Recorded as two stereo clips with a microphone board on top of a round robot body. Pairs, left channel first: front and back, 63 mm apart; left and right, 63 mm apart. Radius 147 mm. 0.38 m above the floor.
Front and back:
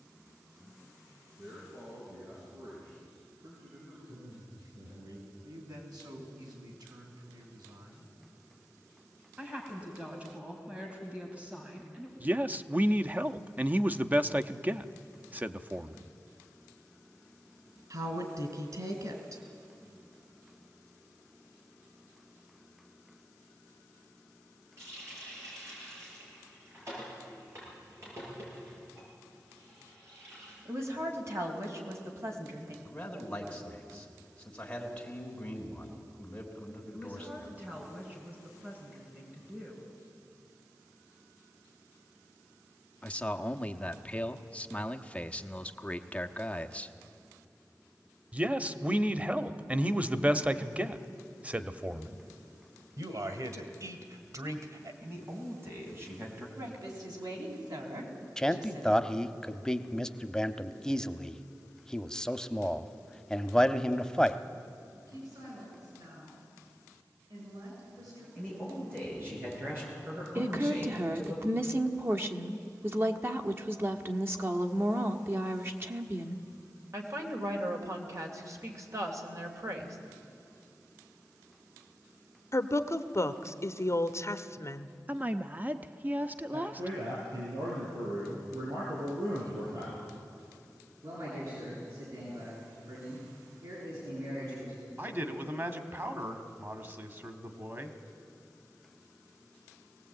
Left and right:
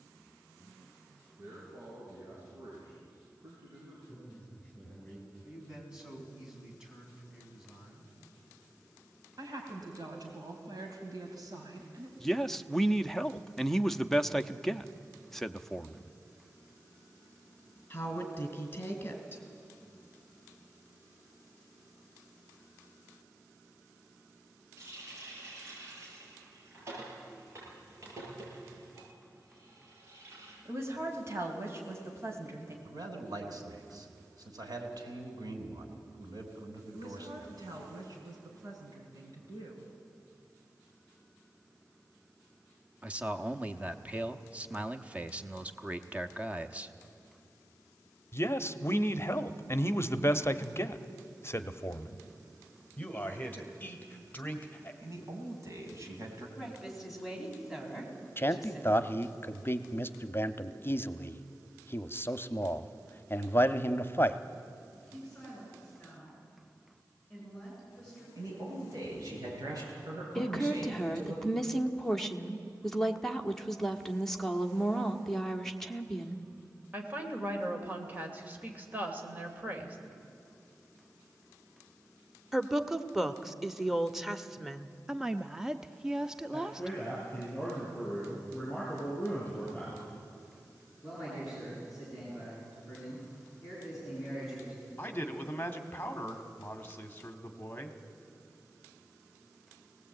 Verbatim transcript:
There follow the aspirations printed in the book. Will you then so easily turn from your design? I happened to dodge Quagmire from the other side. And yes, we need help, and he was the best I could get, said the foreman. How would Dickie take it? It was hard to tell which was the pleasanter thing. Rather like snakes, since I had a tame green one who lived under the doorstep. It was hard to tell which was the pleasanter thing to do. I saw only that pale, smiling face and those great dark eyes. Yes, we need help, and he was the best I could get, said the foreman. You are here to eat, drink. In the old days, she had to... Breakfast is waiting, sir. Chansey thought he could beat Mister Bantam easily. He was so small, and invited him to fight. Keep silence now. And let the strength... In the old days, she had threshed her... It occurred to her that the missing portion was like that which was left in the skull of Morant, the Irish champion. I find a writer upon cats who speaks thus in their praise. Her book of books is the Old Testament. Am I mad? He asked at last. Way back in northern Peru, remarkable ruins were found. Well, my dear sir, said Daniel Irving, here is a marriage. I did it with a magic powder, modestly asserted the boy.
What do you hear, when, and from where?
1.4 s a man speaking: 135° right, 5 m; by 4.0 s 140° right, 6.5 m
4.1 s a man speaking: 165° left, 8 m
5.4 s a man speaking: 170° right, 4 m
9.4 s a woman speaking: 110° right, 3 m
12.2 s a man speaking: 170° left, 0.8 m
17.9 s a woman speaking: 150° left, 3.5 m
24.8 s a running tap: 135° right, 8 m
30.6 s a woman speaking: 135° right, 3.5 m
32.9 s a man speaking: 75° right, 3.5 m
36.9 s a woman speaking: 115° right, 5.5 m
43.0 s a man speaking: 45° right, 1.1 m
48.3 s a man speaking: 120° left, 1.1 m
53.0 s a man speaking: 155° left, 2 m
55.0 s a man speaking: 130° right, 3.5 m
56.6 s a woman speaking: 175° right, 4 m
58.4 s a man speaking: 75° left, 1.0 m
65.1 s a woman speaking: 170° left, 7.5 m
68.3 s a man speaking: 125° right, 9 m
70.3 s a woman speaking: 170° left, 1.6 m
76.9 s a woman speaking: 150° right, 3 m
82.5 s a woman speaking: 5° right, 1.2 m
85.1 s a woman speaking: 160° right, 0.9 m
86.5 s a man speaking: 155° left, 8.5 m
91.0 s a man speaking: 170° right, 7.5 m
95.0 s a man speaking: 145° left, 2 m